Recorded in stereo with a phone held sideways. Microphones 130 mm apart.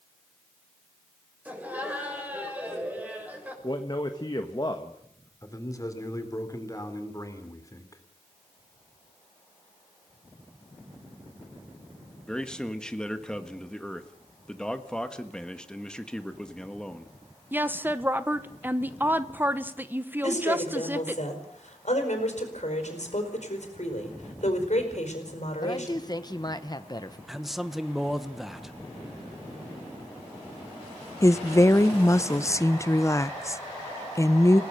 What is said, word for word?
What knoweth he of love? Evans has nearly broken down in brain, we think. Very soon she led her cubs into the earth. The dog Fox had vanished, and Mister Tebrick was again alone. Yes, said Robert, and the odd part is that you feel Mister just as if it... Said. Other members took courage and spoke the truth freely, though with great patience and moderation. But I do think he might have better for... And something more than that. His very muscles seemed to relax, and new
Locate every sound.
1.4 s laughter: 15° right (ahead or behind), 6.5 m
3.6 s a man speaking: 30° left (ahead or behind), 1.4 m
5.4 s a man speaking: 25° left (ahead or behind), 3 m
12.3 s a man speaking: 5° left (ahead or behind), 1.3 m
17.5 s a woman speaking: 15° right (ahead or behind), 1.1 m
20.2 s a woman speaking: 60° left (ahead or behind), 5 m
25.6 s a woman speaking: 30° left (ahead or behind), 1.2 m
27.3 s a man speaking: centre (ahead or behind), 1.3 m
31.2 s a woman speaking: 25° left (ahead or behind), 0.6 m